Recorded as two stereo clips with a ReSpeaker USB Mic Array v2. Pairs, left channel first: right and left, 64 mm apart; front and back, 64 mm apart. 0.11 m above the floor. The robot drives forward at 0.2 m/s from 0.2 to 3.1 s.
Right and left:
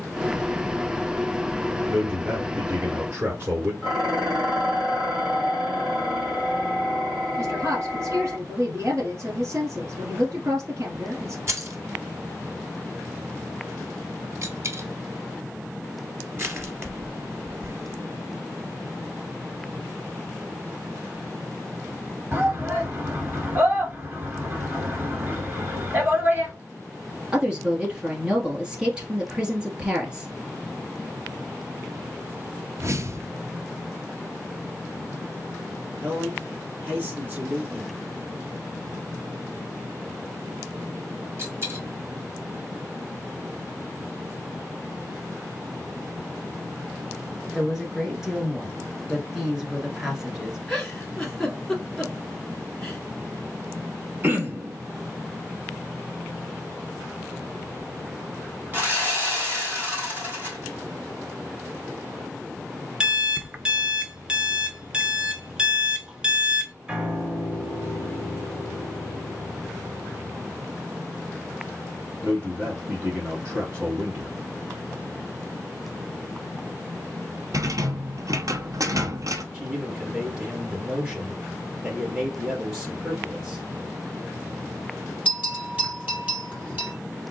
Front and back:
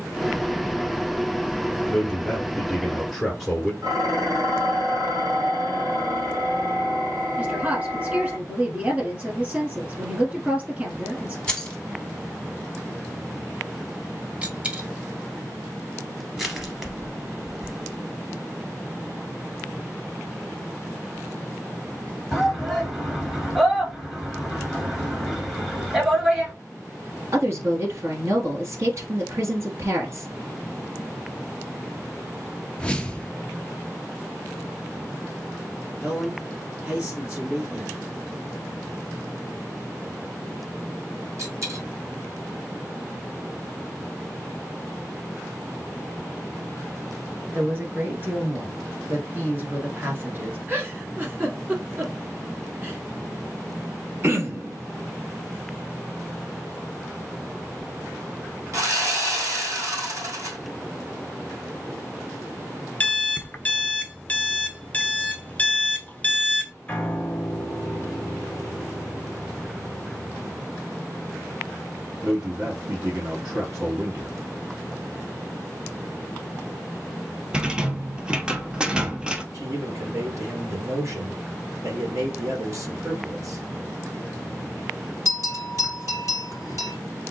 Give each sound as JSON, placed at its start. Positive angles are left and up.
{"t": 1.9, "sound": "a man speaking", "azimuth_deg": 80, "distance_m": 1.5}
{"t": 3.8, "sound": "dishes clattering", "azimuth_deg": 165, "distance_m": 2.5}
{"t": 7.4, "sound": "a woman speaking", "azimuth_deg": 115, "distance_m": 2.0}
{"t": 11.5, "sound": "keys jangling", "azimuth_deg": 75, "distance_m": 1.3}
{"t": 14.4, "sound": "a dropped coin", "azimuth_deg": 115, "distance_m": 0.9}
{"t": 16.4, "sound": "crushing", "azimuth_deg": 95, "distance_m": 1.9}
{"t": 22.3, "sound": "a shout", "azimuth_deg": 100, "distance_m": 1.8}
{"t": 27.3, "sound": "a woman speaking", "azimuth_deg": 160, "distance_m": 2.0}
{"t": 32.8, "sound": "a whoosh", "azimuth_deg": 70, "distance_m": 0.5}
{"t": 36.0, "sound": "a man speaking", "azimuth_deg": 130, "distance_m": 1.8}
{"t": 41.4, "sound": "a dropped coin", "azimuth_deg": 140, "distance_m": 1.8}
{"t": 47.5, "sound": "a woman speaking", "azimuth_deg": 170, "distance_m": 1.5}
{"t": 50.7, "sound": "a giggle", "azimuth_deg": -165, "distance_m": 1.7}
{"t": 54.2, "sound": "throat clearing", "azimuth_deg": 140, "distance_m": 1.4}
{"t": 58.7, "sound": "sawing", "azimuth_deg": 145, "distance_m": 2.0}
{"t": 63.0, "sound": "an alarm clock", "azimuth_deg": 30, "distance_m": 0.6}
{"t": 66.9, "sound": "a piano", "azimuth_deg": 45, "distance_m": 1.2}
{"t": 72.2, "sound": "a man speaking", "azimuth_deg": 150, "distance_m": 2.5}
{"t": 77.5, "sound": "a rattle", "azimuth_deg": 105, "distance_m": 0.6}
{"t": 79.5, "sound": "a man speaking", "azimuth_deg": 165, "distance_m": 2.5}
{"t": 85.2, "sound": "a bell", "azimuth_deg": 155, "distance_m": 3.0}